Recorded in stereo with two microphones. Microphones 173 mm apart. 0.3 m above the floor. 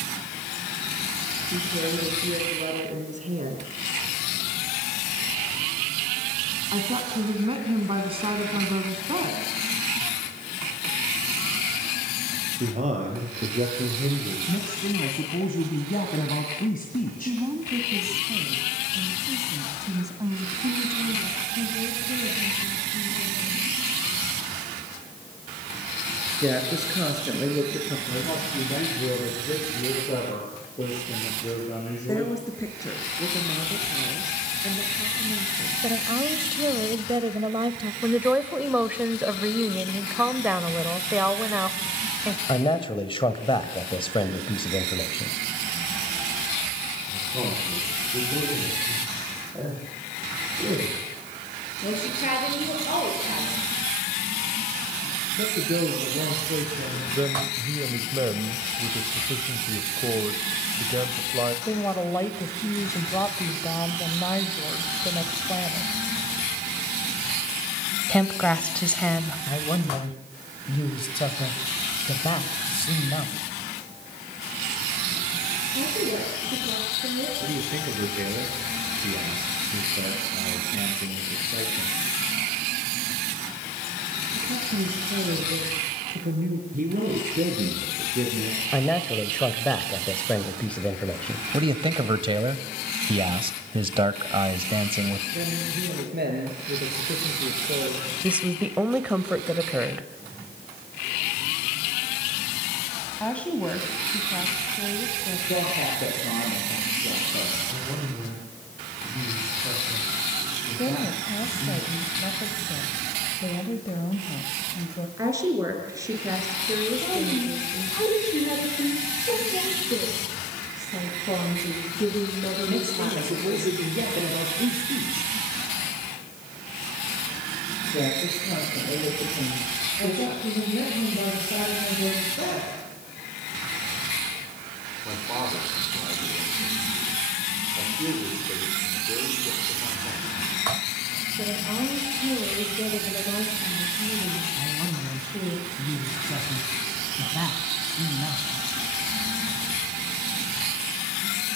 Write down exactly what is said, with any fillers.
He's carrying a tear of water in his hand. I thought you had met him by the side of my brother's bed. Behind projecting hinges. Next thing I suppose you'll be yapping about free speech. He won't take his space and listen to his own creative, Jack just constantly looked at something. There was the picture with the marble tiles and the proclamation. But an hour's terror is better than a lifetime. When the joyful emotions of reunion had calmed down a little, they all went out. I naturally shrunk back at this friendly piece of information. Well, she tried to leave old time. Mister Jones at one station. Then he and his men, with a sufficiency of cords, began to fly. They want to light the fuse and drop these bombs on Nizor, the next planet. Kemp grasped his hand. I wonder, used something. The back soon enough. What do you think of her, Taylor? She asked, instead of dancing with excitement. He really killed me, didn't he? I naturally shrunk back at this friendly piece of information. What do you think of her, Taylor? He asked, his dark eyes dancing with... Then he and his men, with a sufficiency of courage. This was the only comfort that occurred. As she worked, she passed curious steps. Don't have that time. Then her past sudden, rapid steps. They entered their own house and drove. As she worked, she cast curious glances. How did she have to be so desperate? Said Fonzie, giving another response. Next thing I suppose you'd be yapping about free speech. Jack was constantly looking at him. I thought you had met him by the side of my brother's bed. My father subscribed to it. I feel this face very close to my heart. But an hour's terror is better than a lifetime of healing. I wonder I'm sure you, Jesse, the back, enough.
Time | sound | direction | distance
1.5 | a woman speaking | 45° right (ahead or behind) | 4 m
6.7 | a woman speaking | 30° right (ahead or behind) | 3 m
12.6 | a man speaking | 40° right (ahead or behind) | 5 m
14.5 | a man speaking | 55° left (ahead or behind) | 1.9 m
17.2 | a woman speaking | 20° right (ahead or behind) | 2.5 m
20.6 | a woman speaking | 55° right (ahead or behind) | 3.5 m
26.4 | a woman speaking | centre (ahead or behind) | 4 m
28.1 | a man speaking | 35° left (ahead or behind) | 7.5 m
32.1 | a woman speaking | 20° left (ahead or behind) | 3.5 m
35.8 | a woman speaking | 25° right (ahead or behind) | 0.9 m
38.0 | a woman speaking | 10° right (ahead or behind) | 0.9 m
42.5 | a man speaking | 30° left (ahead or behind) | 1.4 m
47.1 | a man speaking | 10° right (ahead or behind) | 9 m
51.8 | a woman speaking | 45° left (ahead or behind) | 6 m
55.4 | a man speaking | 60° right (ahead or behind) | 6 m
57.1 | a man speaking | 25° right (ahead or behind) | 1.1 m
61.6 | a woman speaking | 20° left (ahead or behind) | 1.2 m
68.1 | a woman speaking | 5° left (ahead or behind) | 1.2 m
69.5 | a man speaking | 30° left (ahead or behind) | 1.4 m
75.7 | a woman speaking | 50° right (ahead or behind) | 4 m
77.4 | a man speaking | 55° right (ahead or behind) | 4.5 m
84.3 | a woman speaking | 75° right (ahead or behind) | 5 m
86.7 | a man speaking | 50° right (ahead or behind) | 4 m
88.7 | a man speaking | 5° left (ahead or behind) | 1.1 m
91.5 | a man speaking | 30° right (ahead or behind) | 1.1 m
95.3 | a man speaking | 65° right (ahead or behind) | 6 m
98.2 | a woman speaking | 10° right (ahead or behind) | 1.0 m
103.2 | a woman speaking | 10° left (ahead or behind) | 1.7 m
105.5 | a man speaking | 65° left (ahead or behind) | 7 m
107.6 | a man speaking | 15° left (ahead or behind) | 9.5 m
110.8 | a woman speaking | 35° left (ahead or behind) | 1.4 m
115.2 | a woman speaking | 20° right (ahead or behind) | 5 m
117.0 | a woman speaking | 40° left (ahead or behind) | 9 m
122.7 | a man speaking | 55° right (ahead or behind) | 6.5 m
127.9 | a woman speaking | 55° left (ahead or behind) | 8 m
130.0 | a woman speaking | 65° left (ahead or behind) | 8 m
135.1 | a man speaking | 10° right (ahead or behind) | 10 m
141.4 | a woman speaking | 10° left (ahead or behind) | 8 m
144.6 | a man speaking | centre (ahead or behind) | 1.9 m